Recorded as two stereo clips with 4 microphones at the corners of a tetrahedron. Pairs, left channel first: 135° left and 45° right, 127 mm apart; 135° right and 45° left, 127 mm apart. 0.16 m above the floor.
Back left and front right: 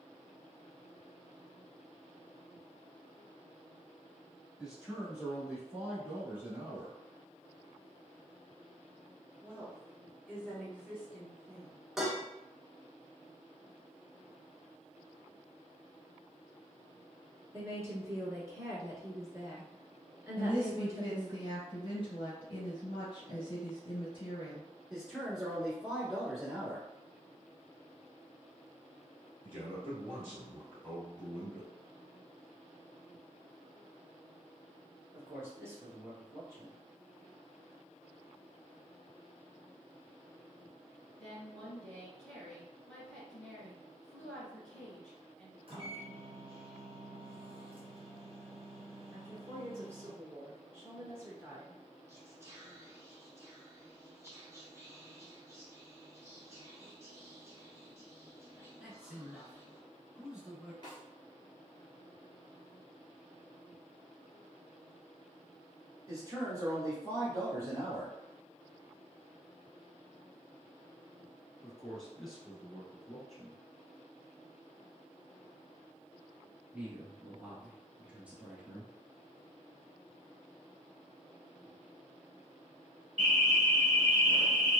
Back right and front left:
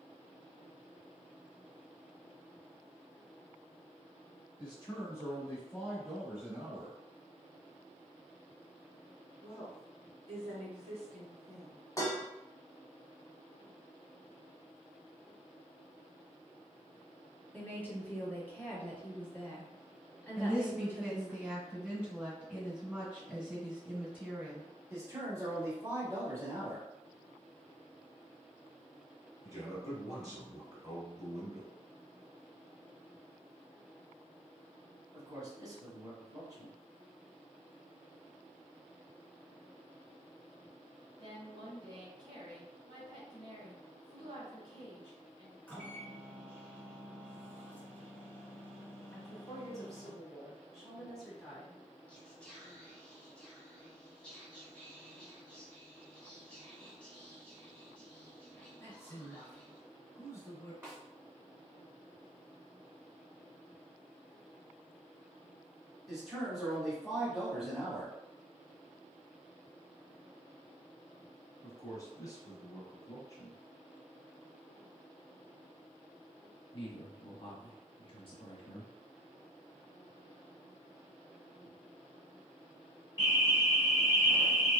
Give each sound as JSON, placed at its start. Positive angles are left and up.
{"t": 4.6, "sound": "a man speaking", "azimuth_deg": -130, "distance_m": 1.6}
{"t": 9.4, "sound": "a woman speaking", "azimuth_deg": -160, "distance_m": 1.6}
{"t": 12.0, "sound": "dishes clattering", "azimuth_deg": -130, "distance_m": 0.7}
{"t": 17.5, "sound": "a woman speaking", "azimuth_deg": -75, "distance_m": 1.1}
{"t": 20.4, "sound": "a woman speaking", "azimuth_deg": 120, "distance_m": 2.0}
{"t": 24.9, "sound": "a man speaking", "azimuth_deg": 35, "distance_m": 1.3}
{"t": 29.4, "sound": "a man speaking", "azimuth_deg": 0, "distance_m": 1.3}
{"t": 35.1, "sound": "a man speaking", "azimuth_deg": 10, "distance_m": 1.2}
{"t": 41.2, "sound": "a woman speaking", "azimuth_deg": 55, "distance_m": 1.4}
{"t": 45.7, "sound": "a microwave", "azimuth_deg": -65, "distance_m": 1.8}
{"t": 49.1, "sound": "a woman speaking", "azimuth_deg": -50, "distance_m": 1.4}
{"t": 52.1, "sound": "whispering", "azimuth_deg": -65, "distance_m": 1.1}
{"t": 58.8, "sound": "a man speaking", "azimuth_deg": -115, "distance_m": 1.0}
{"t": 60.8, "sound": "a snare drum", "azimuth_deg": 110, "distance_m": 1.7}
{"t": 66.1, "sound": "a man speaking", "azimuth_deg": -50, "distance_m": 1.6}
{"t": 71.6, "sound": "a man speaking", "azimuth_deg": -140, "distance_m": 1.1}
{"t": 76.7, "sound": "a man speaking", "azimuth_deg": -120, "distance_m": 1.3}
{"t": 83.2, "sound": "an alarm", "azimuth_deg": 40, "distance_m": 1.4}